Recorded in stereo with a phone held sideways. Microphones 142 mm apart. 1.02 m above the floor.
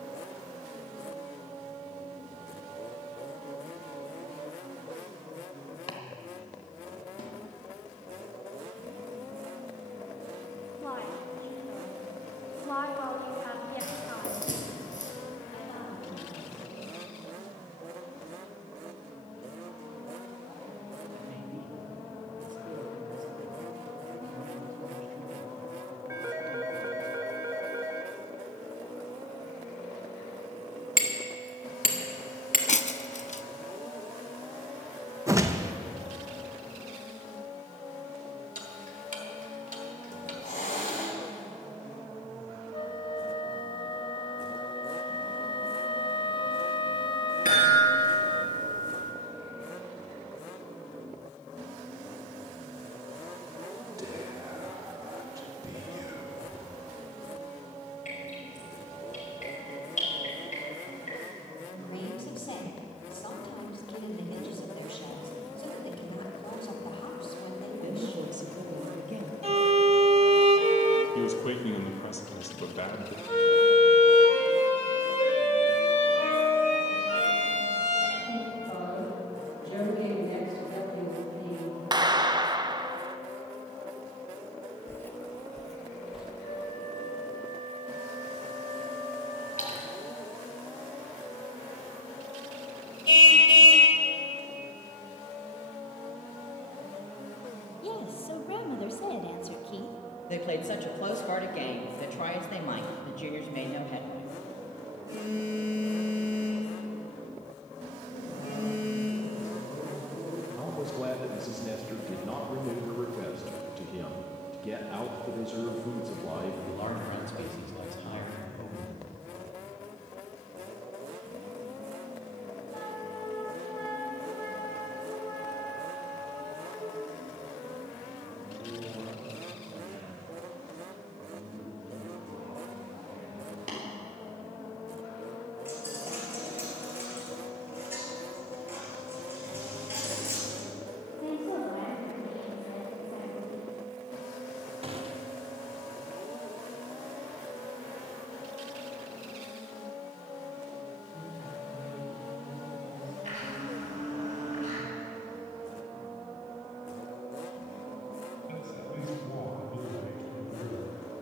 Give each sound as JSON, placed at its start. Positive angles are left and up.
{"t": 5.9, "sound": "chopping", "side_deg": 40, "distance_m": 1.3}
{"t": 7.2, "sound": "a snare drum", "side_deg": 75, "distance_m": 2.0}
{"t": 10.8, "sound": "a woman speaking", "side_deg": 15, "distance_m": 2.0}
{"t": 13.8, "sound": "footsteps", "side_deg": 70, "distance_m": 3.0}
{"t": 15.5, "sound": "a woman speaking", "side_deg": 50, "distance_m": 2.5}
{"t": 21.1, "sound": "a man speaking", "side_deg": -70, "distance_m": 2.0}
{"t": 26.1, "sound": "a phone ringing", "side_deg": -20, "distance_m": 1.1}
{"t": 31.0, "sound": "hammering", "side_deg": 75, "distance_m": 1.7}
{"t": 32.7, "sound": "breaking glass", "side_deg": 60, "distance_m": 0.6}
{"t": 35.3, "sound": "a whoosh", "side_deg": -20, "distance_m": 0.8}
{"t": 38.5, "sound": "ticking", "side_deg": -75, "distance_m": 1.7}
{"t": 40.1, "sound": "a hiss", "side_deg": 75, "distance_m": 3.0}
{"t": 42.7, "sound": "a flute", "side_deg": 35, "distance_m": 0.6}
{"t": 47.5, "sound": "a chime", "side_deg": 80, "distance_m": 4.5}
{"t": 54.0, "sound": "whispering", "side_deg": -25, "distance_m": 2.0}
{"t": 58.0, "sound": "dripping", "side_deg": 65, "distance_m": 5.5}
{"t": 61.7, "sound": "a woman speaking", "side_deg": 40, "distance_m": 2.5}
{"t": 67.8, "sound": "a woman speaking", "side_deg": -65, "distance_m": 1.6}
{"t": 69.4, "sound": "a violin", "side_deg": -50, "distance_m": 1.1}
{"t": 71.2, "sound": "a man speaking", "side_deg": 50, "distance_m": 1.0}
{"t": 73.3, "sound": "a violin", "side_deg": 20, "distance_m": 6.5}
{"t": 78.3, "sound": "a woman speaking", "side_deg": 30, "distance_m": 6.0}
{"t": 81.9, "sound": "a clap", "side_deg": -30, "distance_m": 0.6}
{"t": 84.9, "sound": "footsteps", "side_deg": 15, "distance_m": 1.0}
{"t": 86.4, "sound": "a flute", "side_deg": 80, "distance_m": 2.5}
{"t": 89.6, "sound": "a splash", "side_deg": 70, "distance_m": 3.0}
{"t": 93.1, "sound": "a car horn", "side_deg": 35, "distance_m": 2.5}
{"t": 97.8, "sound": "a woman speaking", "side_deg": 45, "distance_m": 1.0}
{"t": 100.3, "sound": "a woman speaking", "side_deg": 65, "distance_m": 1.4}
{"t": 105.0, "sound": "a phone buzzing", "side_deg": -25, "distance_m": 7.0}
{"t": 108.1, "sound": "a man speaking", "side_deg": 70, "distance_m": 5.0}
{"t": 110.5, "sound": "a man speaking", "side_deg": 0, "distance_m": 1.2}
{"t": 116.7, "sound": "a man speaking", "side_deg": 55, "distance_m": 2.0}
{"t": 122.7, "sound": "a flute", "side_deg": 25, "distance_m": 7.0}
{"t": 128.4, "sound": "a man speaking", "side_deg": -50, "distance_m": 6.5}
{"t": 133.7, "sound": "tapping", "side_deg": -75, "distance_m": 3.5}
{"t": 135.7, "sound": "a dropped coin", "side_deg": -15, "distance_m": 3.0}
{"t": 141.2, "sound": "a woman speaking", "side_deg": 45, "distance_m": 2.0}
{"t": 144.8, "sound": "a gunshot", "side_deg": -45, "distance_m": 0.7}
{"t": 151.1, "sound": "a woman speaking", "side_deg": 85, "distance_m": 6.0}
{"t": 153.2, "sound": "a blender", "side_deg": -65, "distance_m": 5.5}
{"t": 158.5, "sound": "a man speaking", "side_deg": 85, "distance_m": 6.5}